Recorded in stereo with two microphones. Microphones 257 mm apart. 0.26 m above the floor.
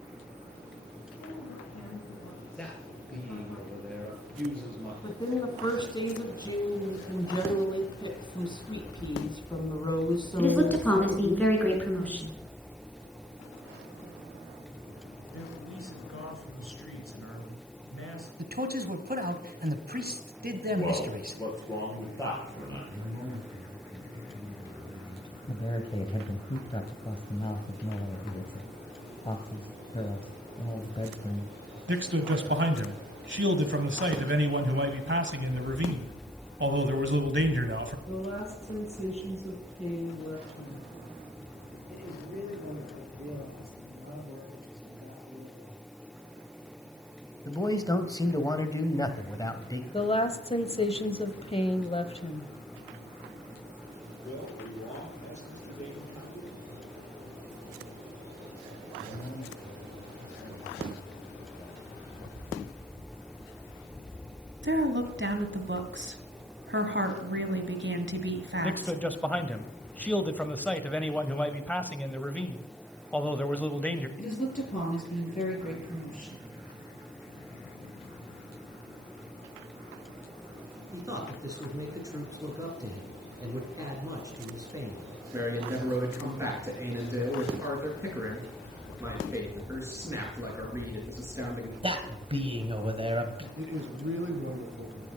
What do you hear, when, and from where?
1.2 s a woman speaking: 70° left (ahead or behind), 7 m
2.6 s a man speaking: 5° left (ahead or behind), 5 m
5.0 s a woman speaking: 15° left (ahead or behind), 2.5 m
10.4 s a woman speaking: 5° left (ahead or behind), 3.5 m
15.3 s a man speaking: 60° left (ahead or behind), 4 m
18.4 s a man speaking: 35° right (ahead or behind), 1.3 m
20.8 s a man speaking: 10° left (ahead or behind), 5.5 m
22.9 s a man speaking: 20° right (ahead or behind), 2.5 m
25.5 s a man speaking: 20° left (ahead or behind), 1.1 m
31.9 s a man speaking: 45° right (ahead or behind), 1.4 m
38.1 s a woman speaking: 25° left (ahead or behind), 7 m
41.9 s a man speaking: 35° right (ahead or behind), 4.5 m
47.5 s a man speaking: 15° left (ahead or behind), 1.3 m
49.9 s a woman speaking: 20° left (ahead or behind), 1.1 m
54.2 s a man speaking: 30° left (ahead or behind), 7.5 m
59.0 s a man speaking: 25° left (ahead or behind), 8 m
64.6 s a woman speaking: 45° right (ahead or behind), 1.7 m
68.6 s a man speaking: 5° left (ahead or behind), 1.1 m
74.2 s a woman speaking: 30° left (ahead or behind), 5.5 m
80.9 s a man speaking: 15° right (ahead or behind), 3.5 m
85.3 s a man speaking: 10° right (ahead or behind), 5 m
91.8 s a man speaking: 20° right (ahead or behind), 1.7 m
93.6 s a man speaking: 50° right (ahead or behind), 1.9 m